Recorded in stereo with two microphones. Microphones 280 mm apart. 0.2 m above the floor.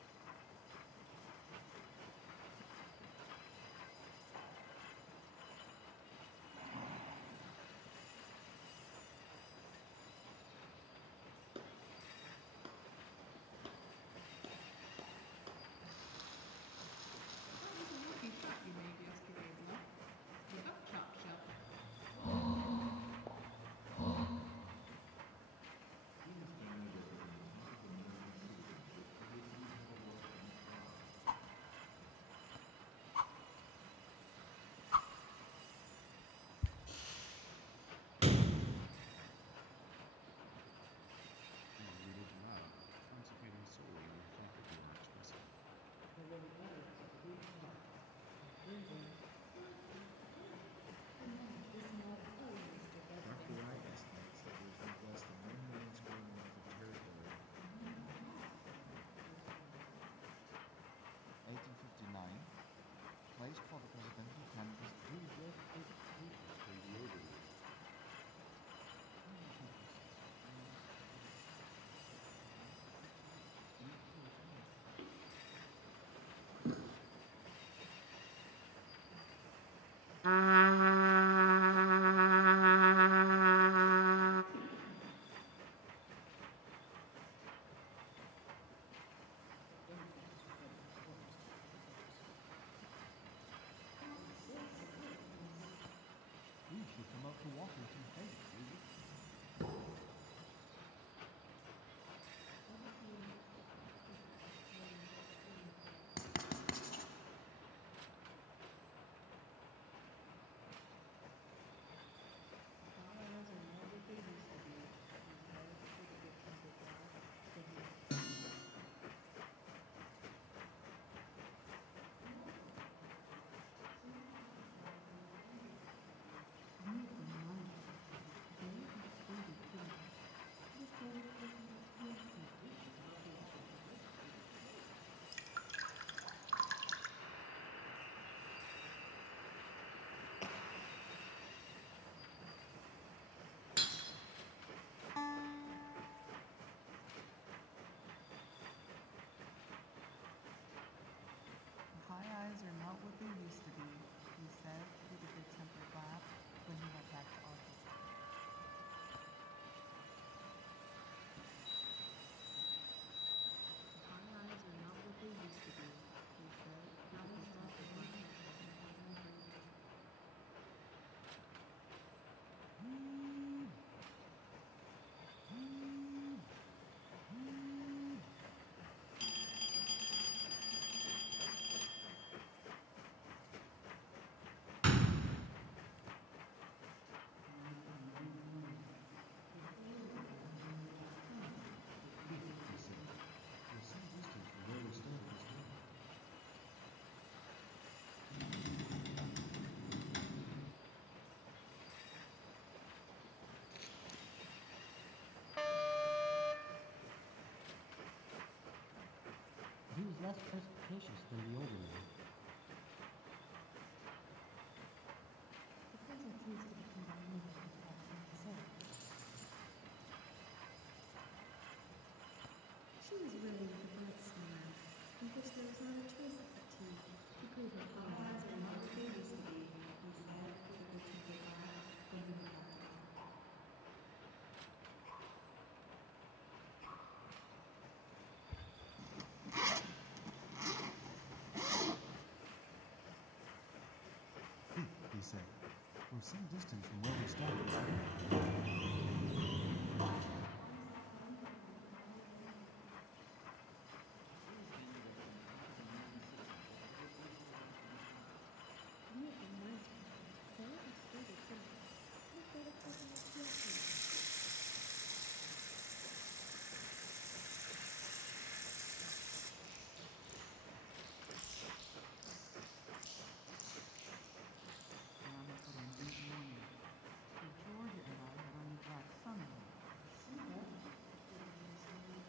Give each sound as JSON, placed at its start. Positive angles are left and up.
{"t": 4.3, "sound": "a pop", "side_deg": -85, "distance_m": 7.5}
{"t": 6.5, "sound": "a whoosh", "side_deg": -25, "distance_m": 0.6}
{"t": 11.6, "sound": "a clap", "side_deg": -20, "distance_m": 1.9}
{"t": 15.8, "sound": "crumpling", "side_deg": -75, "distance_m": 3.0}
{"t": 17.6, "sound": "a woman speaking", "side_deg": 35, "distance_m": 2.0}
{"t": 21.5, "sound": "breathing", "side_deg": 25, "distance_m": 3.5}
{"t": 23.3, "sound": "a pop", "side_deg": 10, "distance_m": 2.5}
{"t": 26.2, "sound": "a man speaking", "side_deg": 70, "distance_m": 4.5}
{"t": 31.3, "sound": "a whoosh", "side_deg": 55, "distance_m": 0.6}
{"t": 36.9, "sound": "frying", "side_deg": 55, "distance_m": 3.5}
{"t": 38.2, "sound": "a gunshot", "side_deg": -25, "distance_m": 0.7}
{"t": 41.8, "sound": "a man speaking", "side_deg": -40, "distance_m": 1.3}
{"t": 46.2, "sound": "a man speaking", "side_deg": 30, "distance_m": 3.5}
{"t": 49.4, "sound": "a woman speaking", "side_deg": 75, "distance_m": 5.5}
{"t": 51.2, "sound": "a woman speaking", "side_deg": 40, "distance_m": 4.5}
{"t": 53.2, "sound": "a man speaking", "side_deg": -45, "distance_m": 2.5}
{"t": 57.5, "sound": "a woman speaking", "side_deg": 40, "distance_m": 7.5}
{"t": 61.4, "sound": "a man speaking", "side_deg": 15, "distance_m": 1.0}
{"t": 65.0, "sound": "a man speaking", "side_deg": 20, "distance_m": 2.0}
{"t": 69.2, "sound": "a man speaking", "side_deg": -55, "distance_m": 2.0}
{"t": 74.9, "sound": "footsteps", "side_deg": -55, "distance_m": 2.0}
{"t": 80.2, "sound": "a trumpet", "side_deg": -50, "distance_m": 0.6}
{"t": 84.5, "sound": "a cough", "side_deg": 75, "distance_m": 5.5}
{"t": 89.9, "sound": "a woman speaking", "side_deg": 25, "distance_m": 6.5}
{"t": 94.0, "sound": "a woman speaking", "side_deg": 35, "distance_m": 7.0}
{"t": 96.7, "sound": "a man speaking", "side_deg": 20, "distance_m": 1.3}
{"t": 99.0, "sound": "a doorbell", "side_deg": -60, "distance_m": 3.5}
{"t": 102.7, "sound": "a woman speaking", "side_deg": 35, "distance_m": 3.0}
{"t": 106.2, "sound": "writing", "side_deg": 35, "distance_m": 1.7}
{"t": 112.8, "sound": "a woman speaking", "side_deg": -30, "distance_m": 4.0}
{"t": 118.1, "sound": "a guitar", "side_deg": 70, "distance_m": 3.5}
{"t": 122.2, "sound": "a woman speaking", "side_deg": -75, "distance_m": 7.0}
{"t": 126.8, "sound": "a woman speaking", "side_deg": -10, "distance_m": 2.0}
{"t": 132.6, "sound": "a man speaking", "side_deg": -55, "distance_m": 3.5}
{"t": 135.3, "sound": "dripping", "side_deg": -45, "distance_m": 1.1}
{"t": 137.2, "sound": "a buzzer", "side_deg": 60, "distance_m": 3.0}
{"t": 140.4, "sound": "a crack", "side_deg": 25, "distance_m": 5.0}
{"t": 143.8, "sound": "breaking glass", "side_deg": -75, "distance_m": 1.1}
{"t": 145.2, "sound": "a guitar", "side_deg": 10, "distance_m": 0.8}
{"t": 151.9, "sound": "a woman speaking", "side_deg": -10, "distance_m": 1.1}
{"t": 157.9, "sound": "a trumpet", "side_deg": -85, "distance_m": 3.5}
{"t": 161.4, "sound": "a fire alarm", "side_deg": -55, "distance_m": 4.0}
{"t": 163.9, "sound": "a woman speaking", "side_deg": -15, "distance_m": 1.9}
{"t": 167.1, "sound": "a woman speaking", "side_deg": 60, "distance_m": 3.0}
{"t": 172.8, "sound": "a phone buzzing", "side_deg": -20, "distance_m": 1.5}
{"t": 179.2, "sound": "a phone ringing", "side_deg": 25, "distance_m": 0.8}
{"t": 184.8, "sound": "a gunshot", "side_deg": -60, "distance_m": 0.8}
{"t": 187.5, "sound": "a woman speaking", "side_deg": -65, "distance_m": 5.5}
{"t": 192.3, "sound": "a man speaking", "side_deg": 70, "distance_m": 4.0}
{"t": 198.3, "sound": "typing on a keyboard", "side_deg": 45, "distance_m": 0.6}
{"t": 203.7, "sound": "scissors", "side_deg": 35, "distance_m": 3.5}
{"t": 205.6, "sound": "an alarm", "side_deg": 0, "distance_m": 1.1}
{"t": 209.9, "sound": "a man speaking", "side_deg": -20, "distance_m": 1.0}
{"t": 215.9, "sound": "a woman speaking", "side_deg": 10, "distance_m": 5.5}
{"t": 218.8, "sound": "keys jangling", "side_deg": 30, "distance_m": 4.0}
{"t": 223.0, "sound": "a woman speaking", "side_deg": -65, "distance_m": 2.5}
{"t": 227.8, "sound": "a woman speaking", "side_deg": -60, "distance_m": 5.0}
{"t": 233.2, "sound": "a whoosh", "side_deg": 30, "distance_m": 3.0}
{"t": 239.0, "sound": "a zipper", "side_deg": -10, "distance_m": 0.6}
{"t": 244.8, "sound": "a man speaking", "side_deg": 10, "distance_m": 1.1}
{"t": 247.0, "sound": "a sliding door", "side_deg": -25, "distance_m": 2.5}
{"t": 250.6, "sound": "a woman speaking", "side_deg": 80, "distance_m": 9.5}
{"t": 254.5, "sound": "a man speaking", "side_deg": 70, "distance_m": 4.0}
{"t": 259.1, "sound": "a woman speaking", "side_deg": 30, "distance_m": 2.5}
{"t": 262.8, "sound": "a running tap", "side_deg": -10, "distance_m": 1.8}
{"t": 269.6, "sound": "chewing", "side_deg": 40, "distance_m": 8.5}
{"t": 275.2, "sound": "a woman speaking", "side_deg": 0, "distance_m": 1.7}
{"t": 279.9, "sound": "a woman speaking", "side_deg": -10, "distance_m": 9.0}